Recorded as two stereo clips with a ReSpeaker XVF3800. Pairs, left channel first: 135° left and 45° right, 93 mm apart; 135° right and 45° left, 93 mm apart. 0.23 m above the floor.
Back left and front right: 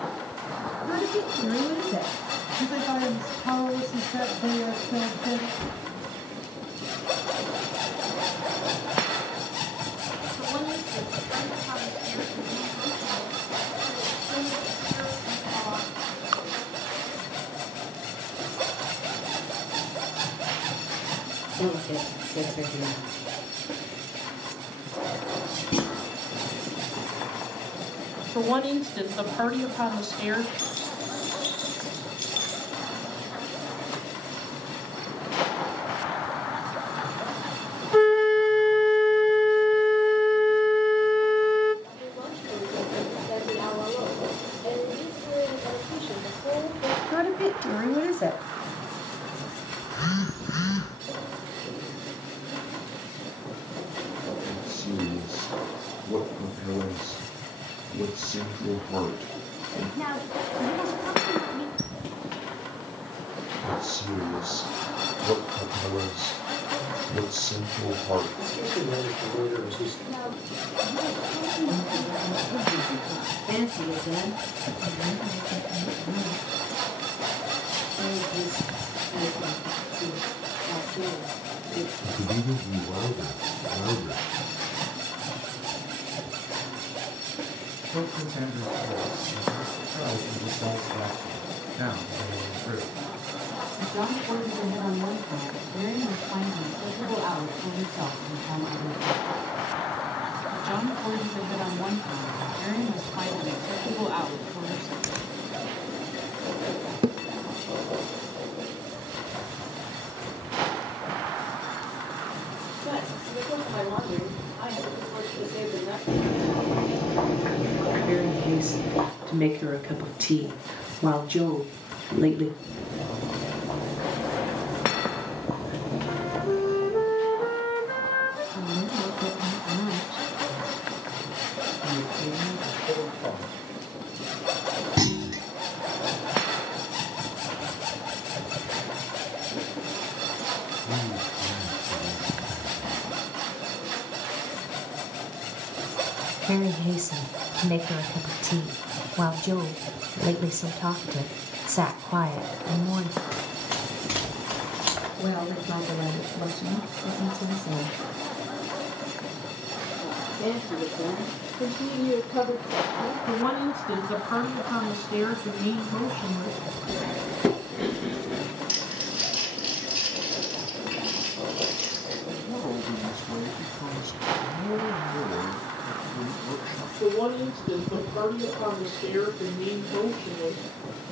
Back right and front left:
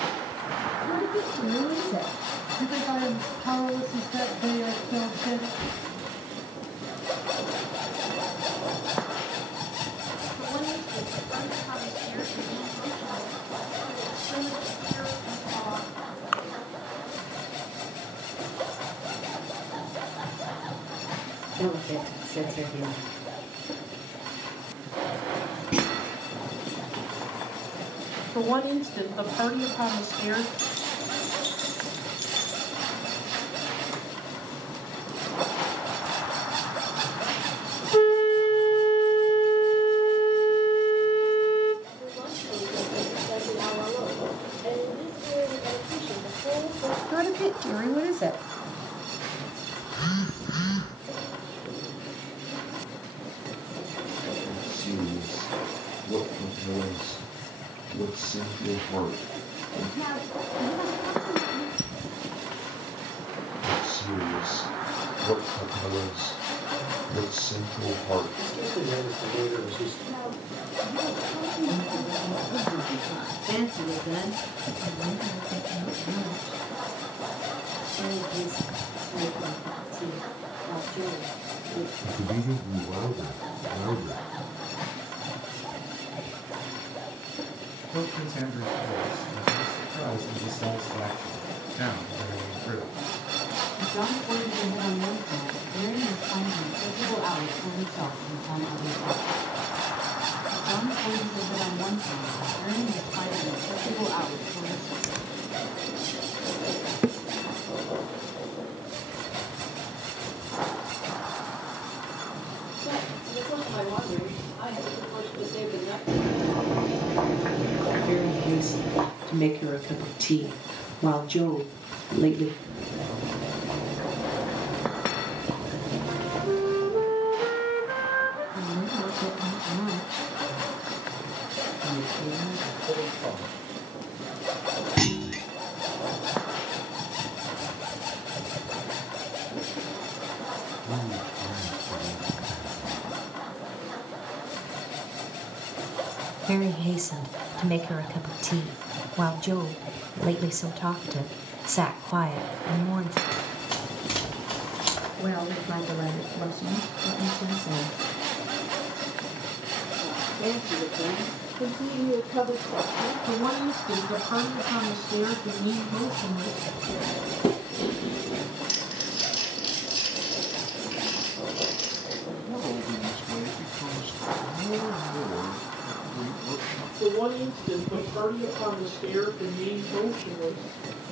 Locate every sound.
0.9 s a woman speaking: 145° right, 2.5 m
2.6 s a man speaking: 165° left, 2 m
5.6 s a sliding door: 100° right, 2.5 m
10.4 s a woman speaking: 115° right, 2 m
16.3 s a splash: 70° right, 0.5 m
21.6 s a woman speaking: 110° left, 4.5 m
25.7 s a clunk: 120° left, 1.4 m
28.4 s a woman speaking: 125° right, 1.5 m
30.6 s keys jangling: 95° left, 3.5 m
33.9 s chopping: 100° left, 6.5 m
37.9 s a flute: 140° right, 0.5 m
41.9 s a woman speaking: 110° left, 7 m
47.1 s a woman speaking: 100° left, 1.0 m
49.8 s a phone buzzing: 175° right, 1.6 m
54.5 s a man speaking: 150° right, 3 m
60.0 s a woman speaking: 145° right, 2 m
61.8 s a squeak: 65° left, 1.8 m
63.6 s a man speaking: 100° right, 5 m
68.4 s a man speaking: 120° left, 7 m
70.1 s a woman speaking: 120° left, 5.5 m
71.7 s a man speaking: 125° right, 4.5 m
73.1 s a woman speaking: 135° left, 3.5 m
74.8 s a woman speaking: 140° left, 2.5 m
78.0 s a woman speaking: 120° left, 6 m
82.0 s a man speaking: 95° left, 1.5 m
87.8 s a man speaking: 90° right, 4 m
93.8 s a woman speaking: 95° right, 1.8 m
100.5 s a woman speaking: 125° right, 1.6 m
105.0 s a finger snap: 20° right, 1.0 m
107.0 s a thud: 30° right, 0.5 m
112.8 s a man speaking: 115° right, 6.5 m
116.1 s boiling: 130° left, 4 m
118.1 s a woman speaking: 120° right, 3.5 m
122.6 s boiling: 85° left, 4 m
126.0 s a flute: 120° left, 7 m
128.5 s a woman speaking: 120° left, 1.6 m
131.8 s a man speaking: 105° left, 6.5 m
135.0 s a clunk: 55° right, 0.7 m
140.8 s a man speaking: 90° left, 1.1 m
146.5 s a woman speaking: 35° right, 1.0 m
153.3 s running footsteps: 110° right, 5 m; by 155.1 s 115° right, 6 m
155.2 s a woman speaking: 165° left, 2.5 m
160.0 s a woman speaking: 110° left, 6.5 m
163.3 s a woman speaking: 80° left, 2.5 m
166.9 s cutlery clinking: 135° right, 1.9 m
168.7 s crumpling: 120° right, 3 m
172.3 s a man speaking: 155° left, 1.7 m
177.0 s a woman speaking: 115° left, 4.5 m